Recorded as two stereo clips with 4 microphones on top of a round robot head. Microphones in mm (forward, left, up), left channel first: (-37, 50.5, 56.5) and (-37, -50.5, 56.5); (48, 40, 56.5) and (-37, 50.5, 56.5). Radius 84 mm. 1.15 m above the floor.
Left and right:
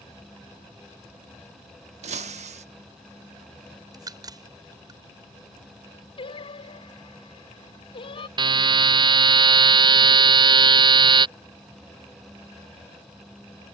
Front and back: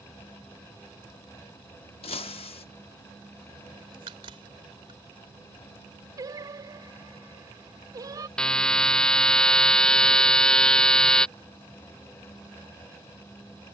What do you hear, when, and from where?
2.0 s breaking glass: 50° right
3.9 s a crack: 140° right
6.2 s singing: 125° left
8.4 s a buzzer: 85° right